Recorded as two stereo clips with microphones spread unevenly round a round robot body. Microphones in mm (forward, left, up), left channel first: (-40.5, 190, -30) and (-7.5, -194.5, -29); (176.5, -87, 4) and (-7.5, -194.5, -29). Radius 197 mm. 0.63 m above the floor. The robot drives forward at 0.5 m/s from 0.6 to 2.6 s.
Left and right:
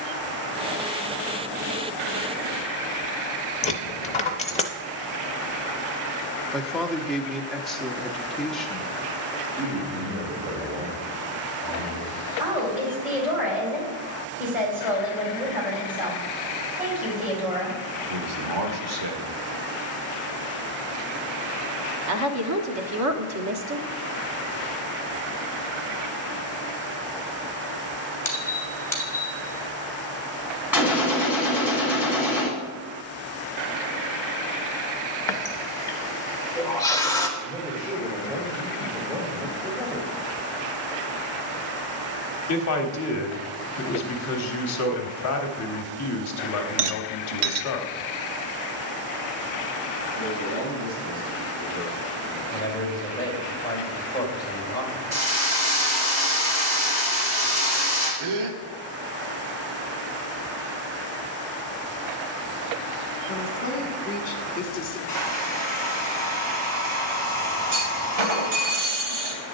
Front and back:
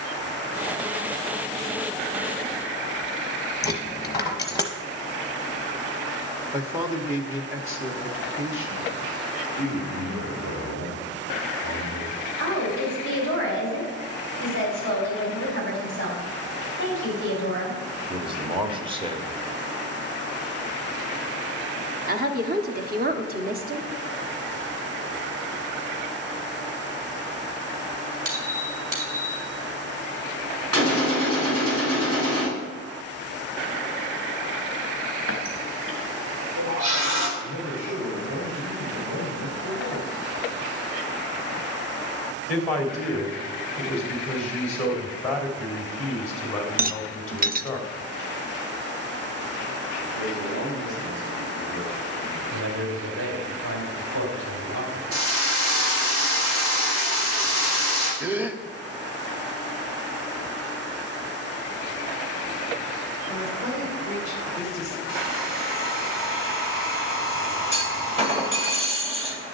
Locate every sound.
3.6 s a dropped coin: 45° left, 0.6 m
6.5 s a man speaking: 175° right, 0.6 m
9.6 s a man speaking: 160° right, 3 m
12.4 s a woman speaking: 170° right, 4 m
18.1 s a man speaking: 100° right, 1.3 m
22.1 s a woman speaking: 125° right, 1.0 m
28.2 s a squeak: straight behind, 2.5 m
30.7 s a gunshot: 170° right, 2 m
35.3 s a running tap: 175° left, 1.0 m
37.4 s a man speaking: 170° right, 2.5 m
42.5 s a man speaking: 125° left, 1.2 m
46.8 s a rattle: 90° right, 0.5 m
50.1 s a man speaking: 150° right, 3.5 m
52.5 s a man speaking: 175° left, 2.5 m
55.1 s a drill: 155° right, 5 m
58.2 s a gasp: 75° right, 0.7 m
63.3 s a woman speaking: 160° left, 2.0 m
65.1 s a hair dryer: straight behind, 4 m
67.7 s a clunk: 95° right, 2.5 m